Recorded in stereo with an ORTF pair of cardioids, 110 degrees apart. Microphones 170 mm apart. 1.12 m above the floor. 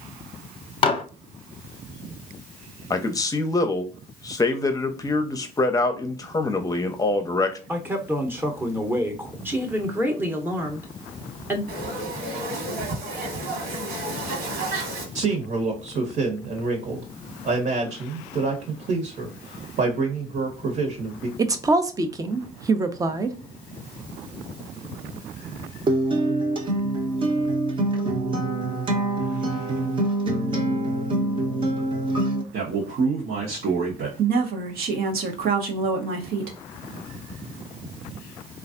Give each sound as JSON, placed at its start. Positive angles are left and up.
{"t": 0.8, "sound": "dishes clattering", "azimuth_deg": 35, "distance_m": 0.7}
{"t": 2.9, "sound": "a man speaking", "azimuth_deg": 20, "distance_m": 0.7}
{"t": 7.7, "sound": "a man speaking", "azimuth_deg": -15, "distance_m": 0.9}
{"t": 9.4, "sound": "a woman speaking", "azimuth_deg": -10, "distance_m": 0.9}
{"t": 11.7, "sound": "frying", "azimuth_deg": -65, "distance_m": 1.6}
{"t": 15.2, "sound": "a man speaking", "azimuth_deg": -60, "distance_m": 1.2}
{"t": 21.4, "sound": "a woman speaking", "azimuth_deg": -20, "distance_m": 0.6}
{"t": 25.9, "sound": "a guitar", "azimuth_deg": -30, "distance_m": 0.8}
{"t": 32.5, "sound": "a man speaking", "azimuth_deg": -65, "distance_m": 1.0}
{"t": 34.2, "sound": "a woman speaking", "azimuth_deg": -65, "distance_m": 0.9}